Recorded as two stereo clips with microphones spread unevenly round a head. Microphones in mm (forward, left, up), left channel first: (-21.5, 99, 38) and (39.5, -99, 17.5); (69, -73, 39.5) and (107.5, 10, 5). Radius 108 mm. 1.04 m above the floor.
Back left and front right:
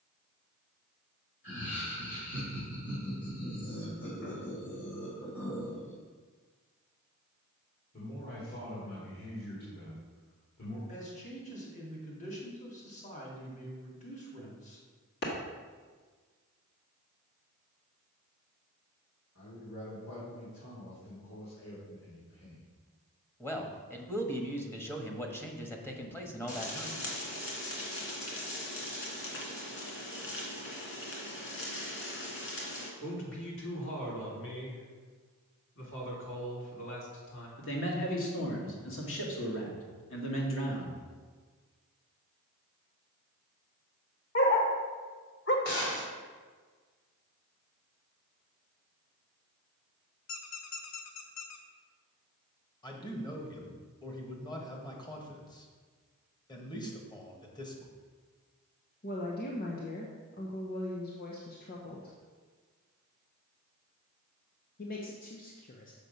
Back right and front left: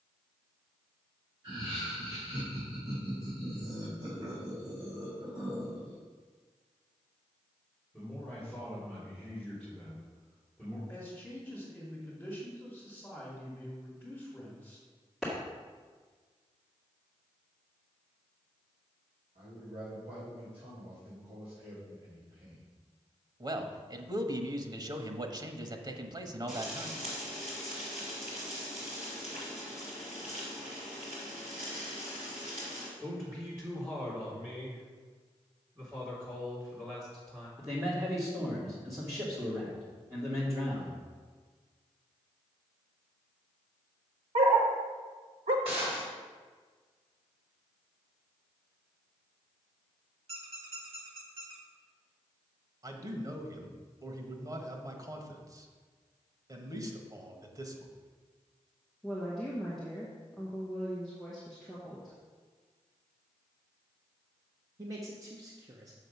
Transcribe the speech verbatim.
The more I thought of my behavior to them, the more as changes in the conditions of society may reduce rents. I would rather bite my tongue off than cause Aaron any pain. Well, it will be amusing to show him what changes have taken place in all that time. Don't be too hard on me, the father called for the last time. But they met heavy storms, and some ships were wrecked, and the men drowned. I do know him, or he would not have my confidence, and least of all at this moment. Well, I do, my dear. Uncle William's voice was troubled. He makes it too secure,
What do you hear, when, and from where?
1.4 s laughter: 85° left, 4.5 m
7.9 s a man speaking: 155° left, 2.5 m
10.9 s a man speaking: 165° left, 2.5 m
15.2 s a clap: 150° left, 1.8 m
19.4 s a man speaking: 105° left, 3.5 m
23.4 s a man speaking: 30° left, 1.3 m
26.5 s frying: 135° left, 2 m
33.0 s a man speaking: 135° left, 3 m
37.6 s a man speaking: 135° left, 2.0 m
44.4 s a dog barking: 80° left, 1.1 m
45.6 s a gunshot: 100° left, 3 m
50.3 s a squeak: 110° left, 0.9 m
52.8 s a man speaking: 35° left, 1.6 m
59.0 s a woman speaking: 140° left, 1.1 m
64.8 s a man speaking: 65° left, 0.9 m